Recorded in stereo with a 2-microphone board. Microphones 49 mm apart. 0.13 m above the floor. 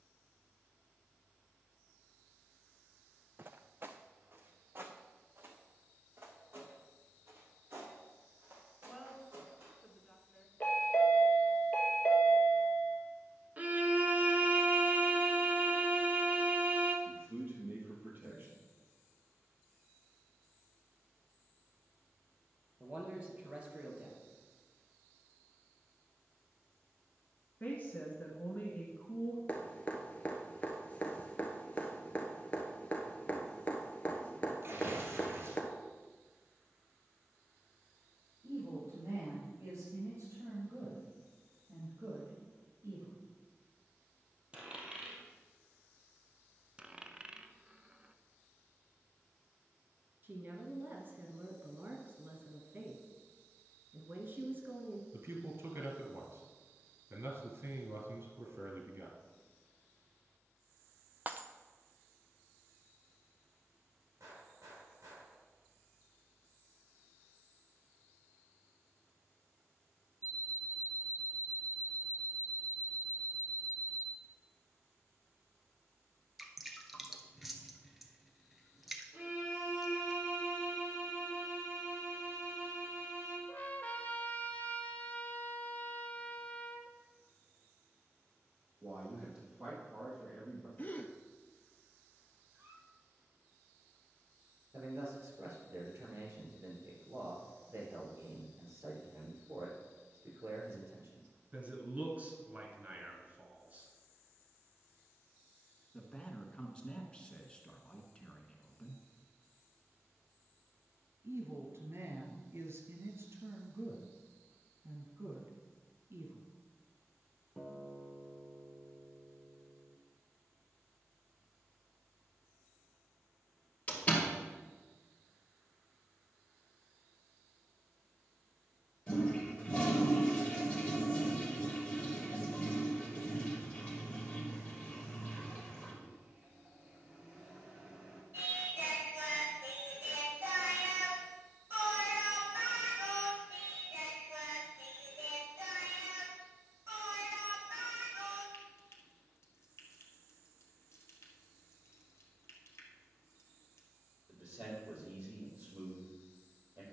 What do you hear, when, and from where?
3.4 s footsteps: 45° right (ahead or behind), 0.5 m
8.8 s a woman speaking: centre (ahead or behind), 1.6 m
10.6 s a chime: 30° left (ahead or behind), 2 m
13.6 s a violin: 30° right (ahead or behind), 0.9 m
17.1 s a man speaking: 40° right (ahead or behind), 2.5 m
22.8 s a man speaking: 25° right (ahead or behind), 2.5 m
27.6 s a woman speaking: 30° left (ahead or behind), 1.8 m
29.5 s dripping: 30° left (ahead or behind), 1.2 m
34.6 s tearing paper: 50° right (ahead or behind), 1.9 m
38.4 s a woman speaking: 60° right (ahead or behind), 4.5 m
44.5 s a dropped coin: 20° right (ahead or behind), 1.9 m
46.8 s a dropped coin: 20° right (ahead or behind), 0.6 m
50.2 s a woman speaking: 40° right (ahead or behind), 1.8 m
55.1 s a man speaking: 55° right (ahead or behind), 1.8 m
61.3 s breaking glass: 35° right (ahead or behind), 0.9 m
64.2 s a gunshot: 65° right (ahead or behind), 4 m
70.2 s an alarm clock: 65° right (ahead or behind), 2.0 m
76.4 s dripping: centre (ahead or behind), 1.0 m
79.1 s a violin: 40° right (ahead or behind), 3.5 m
83.5 s a trumpet: 30° left (ahead or behind), 0.8 m
88.8 s a man speaking: 30° right (ahead or behind), 3.5 m
90.8 s a gasp: 35° left (ahead or behind), 0.9 m
92.5 s a squeak: 60° right (ahead or behind), 5 m
94.7 s a man speaking: 50° right (ahead or behind), 3.5 m
101.5 s a man speaking: 30° right (ahead or behind), 1.9 m
105.9 s a man speaking: 20° left (ahead or behind), 1.4 m
111.2 s a woman speaking: 55° right (ahead or behind), 2 m
117.6 s a guitar: 5° right (ahead or behind), 0.9 m
123.9 s a door slam: 30° left (ahead or behind), 2.0 m
129.1 s a toilet flushing: 20° left (ahead or behind), 3 m
136.0 s a microwave: 20° right (ahead or behind), 2 m
138.3 s singing: 45° right (ahead or behind), 4 m
143.5 s singing: 55° right (ahead or behind), 3.5 m
148.5 s frying: 60° left (ahead or behind), 1.6 m
154.3 s a man speaking: 35° right (ahead or behind), 5 m